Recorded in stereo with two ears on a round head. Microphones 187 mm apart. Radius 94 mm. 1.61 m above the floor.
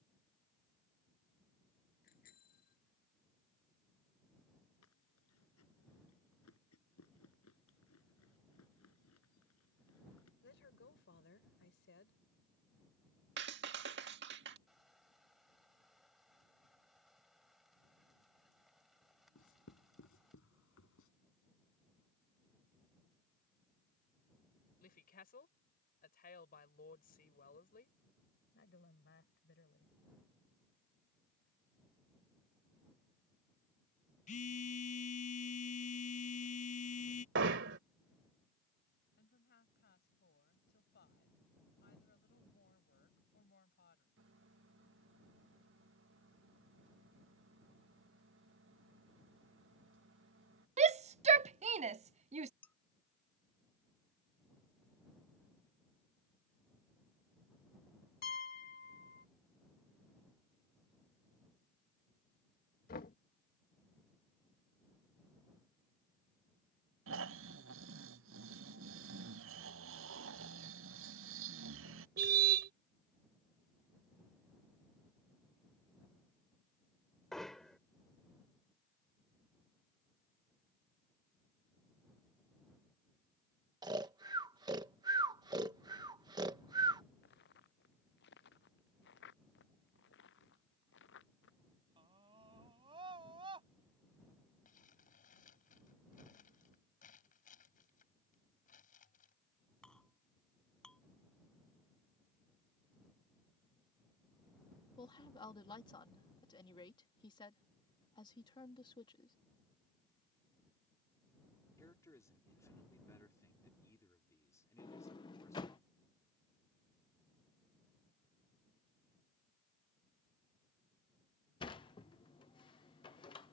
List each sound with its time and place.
2.0 s a bicycle bell: 45° left (ahead or behind)
4.8 s chewing: 85° left
10.4 s a woman speaking: 60° left (ahead or behind)
13.4 s a clap: 55° right (ahead or behind)
14.7 s crushing: centre (ahead or behind)
19.4 s writing: 75° left (ahead or behind)
24.8 s a woman speaking: 45° left (ahead or behind)
28.5 s a woman speaking: 55° left (ahead or behind)
34.3 s a phone buzzing: 35° left (ahead or behind)
37.4 s hammering: 60° right (ahead or behind)
39.2 s a woman speaking: 50° left (ahead or behind)
44.2 s a microwave: 65° right (ahead or behind)
50.8 s a shout: 35° right (ahead or behind)
52.6 s dishes clattering: 10° left (ahead or behind)
58.2 s a piano: 50° left (ahead or behind)
62.9 s knocking: 45° left (ahead or behind)
67.1 s snoring: 65° right (ahead or behind)
72.2 s a car horn: 55° right (ahead or behind)
77.3 s hammering: centre (ahead or behind)
83.8 s snoring: 20° right (ahead or behind)
87.2 s footsteps: 55° left (ahead or behind); by 91.6 s 65° left (ahead or behind)
92.0 s a scream: 25° right (ahead or behind)
94.7 s crumpling: 40° left (ahead or behind)
99.8 s a clink: 5° left (ahead or behind)
105.0 s a woman speaking: 25° left (ahead or behind)
111.8 s a man speaking: 15° left (ahead or behind)
114.8 s a sliding door: 20° left (ahead or behind)
121.6 s a sliding door: 25° left (ahead or behind)